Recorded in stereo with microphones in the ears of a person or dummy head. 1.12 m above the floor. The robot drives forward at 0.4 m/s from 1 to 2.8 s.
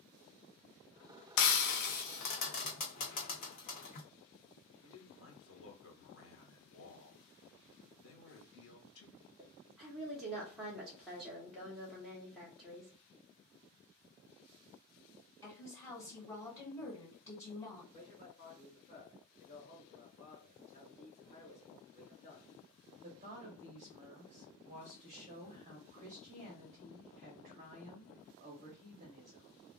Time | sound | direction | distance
1.4 | frying | 65° left (ahead or behind) | 0.6 m
4.8 | a man speaking | 65° left (ahead or behind) | 1.1 m
9.4 | a woman speaking | 10° right (ahead or behind) | 0.8 m
15.4 | a woman speaking | 10° left (ahead or behind) | 1.6 m
17.9 | a man speaking | 40° left (ahead or behind) | 1.0 m
23.0 | a woman speaking | 40° right (ahead or behind) | 0.8 m